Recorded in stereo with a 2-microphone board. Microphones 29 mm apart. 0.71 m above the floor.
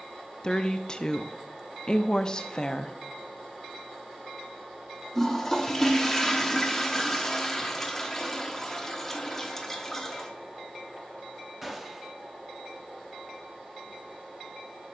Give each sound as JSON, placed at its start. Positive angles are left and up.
{"t": 0.4, "sound": "a woman speaking", "side_deg": 25, "distance_m": 0.5}
{"t": 5.2, "sound": "a toilet flushing", "side_deg": 10, "distance_m": 1.1}
{"t": 11.6, "sound": "a gunshot", "side_deg": -5, "distance_m": 0.9}